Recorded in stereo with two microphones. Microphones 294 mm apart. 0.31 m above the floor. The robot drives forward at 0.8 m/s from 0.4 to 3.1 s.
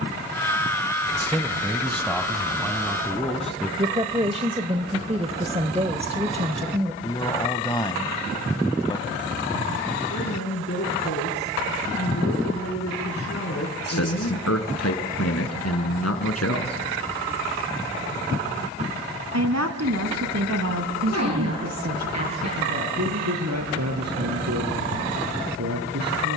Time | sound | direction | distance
1.1 | a man speaking | 5° left (ahead or behind) | 1.1 m
3.8 | a woman speaking | 20° right (ahead or behind) | 0.9 m
7.0 | a man speaking | 15° left (ahead or behind) | 1.5 m
10.1 | a woman speaking | 55° left (ahead or behind) | 4.5 m
13.9 | a man speaking | 65° left (ahead or behind) | 3 m
19.3 | a woman speaking | 70° right (ahead or behind) | 2.5 m
21.1 | a woman speaking | 75° right (ahead or behind) | 6.5 m
23.0 | a man speaking | 70° right (ahead or behind) | 5 m